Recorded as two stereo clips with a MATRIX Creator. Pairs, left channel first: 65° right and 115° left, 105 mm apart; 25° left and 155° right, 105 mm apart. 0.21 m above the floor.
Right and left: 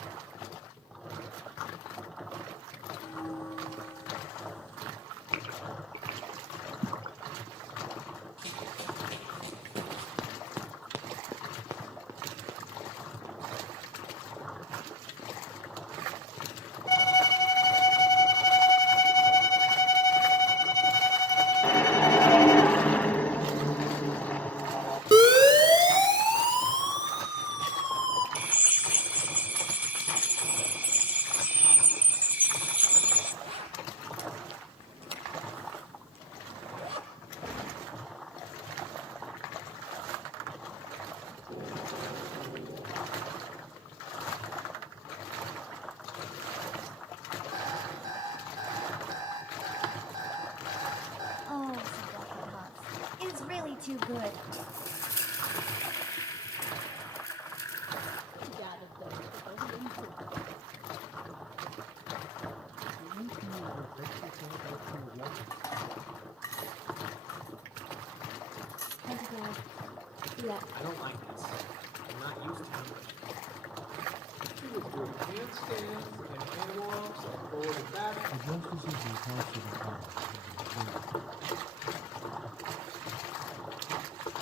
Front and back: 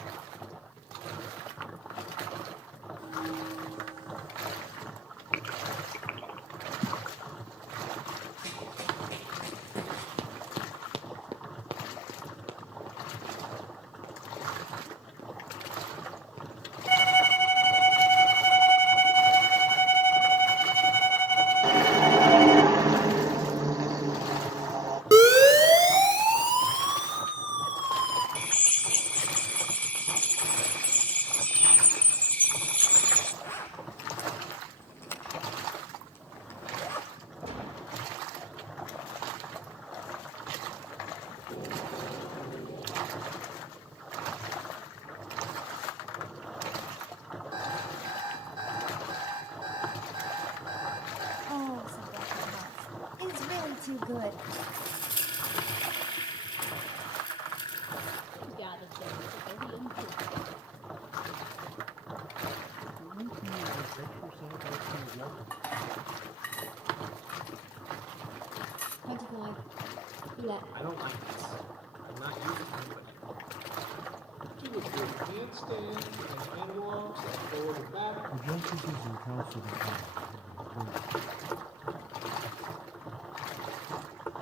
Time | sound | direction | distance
3.0 | a bell | 125° right | 2.5 m
5.3 | a gasp | 90° left | 1.6 m
8.4 | running footsteps | 145° left | 8.5 m
10.2 | running footsteps | 160° right | 0.5 m
16.9 | a violin | 35° right | 0.9 m
21.6 | a whoosh | 135° right | 1.0 m
25.1 | a siren | 150° left | 2.5 m
28.4 | a drill | 70° left | 0.7 m
33.4 | a zipper | 90° left | 3 m
37.4 | a gunshot | 165° right | 7 m
41.4 | tape being pulled | 65° left | 5.5 m
47.5 | an alarm clock | 165° left | 6.5 m
51.5 | a woman speaking | 170° right | 1.2 m
54.5 | frying | 10° right | 2 m
58.3 | a woman speaking | 60° left | 5 m
60.4 | a drawer | 15° left | 1.2 m
63.0 | a man speaking | 135° left | 1.5 m
65.5 | dishes clattering | 40° right | 0.9 m
69.1 | a woman speaking | 170° right | 6.5 m
70.7 | a man speaking | 115° right | 2.5 m
74.6 | a woman speaking | 155° right | 8 m
78.3 | a man speaking | 65° left | 1.2 m
81.1 | knocking | 45° right | 1.6 m